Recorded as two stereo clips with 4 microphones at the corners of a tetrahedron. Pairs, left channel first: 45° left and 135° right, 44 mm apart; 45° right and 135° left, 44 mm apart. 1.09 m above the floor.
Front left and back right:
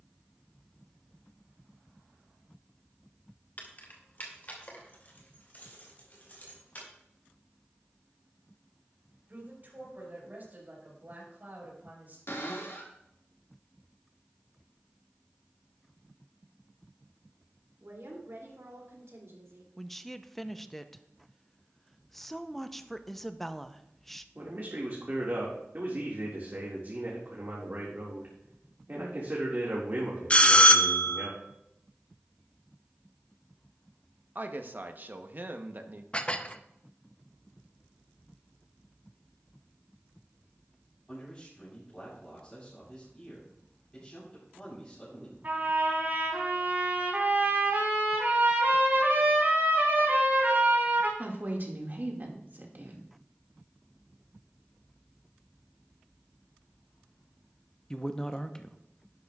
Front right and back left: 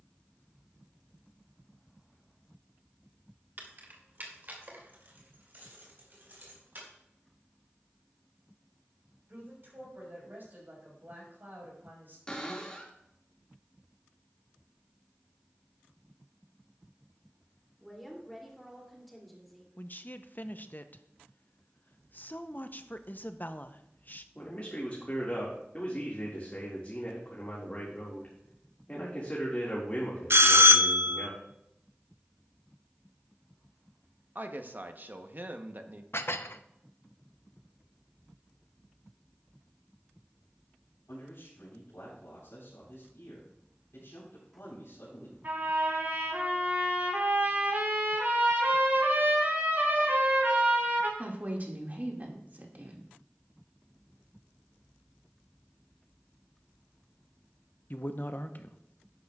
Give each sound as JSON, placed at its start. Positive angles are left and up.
{"t": 3.6, "sound": "keys jangling", "azimuth_deg": 90, "distance_m": 1.6}
{"t": 9.3, "sound": "a woman speaking", "azimuth_deg": 175, "distance_m": 5.5}
{"t": 12.3, "sound": "a cupboard door", "azimuth_deg": 30, "distance_m": 2.0}
{"t": 17.8, "sound": "a woman speaking", "azimuth_deg": -135, "distance_m": 3.0}
{"t": 19.8, "sound": "a woman speaking", "azimuth_deg": -40, "distance_m": 0.6}
{"t": 24.4, "sound": "a man speaking", "azimuth_deg": -100, "distance_m": 2.0}
{"t": 30.3, "sound": "a bell", "azimuth_deg": 110, "distance_m": 0.5}
{"t": 34.4, "sound": "a woman speaking", "azimuth_deg": 180, "distance_m": 1.0}
{"t": 36.1, "sound": "dishes clattering", "azimuth_deg": -20, "distance_m": 0.6}
{"t": 41.1, "sound": "a man speaking", "azimuth_deg": -30, "distance_m": 4.0}
{"t": 45.4, "sound": "a trumpet", "azimuth_deg": 180, "distance_m": 3.5}
{"t": 51.2, "sound": "a woman speaking", "azimuth_deg": -175, "distance_m": 2.0}
{"t": 57.9, "sound": "a man speaking", "azimuth_deg": -25, "distance_m": 0.8}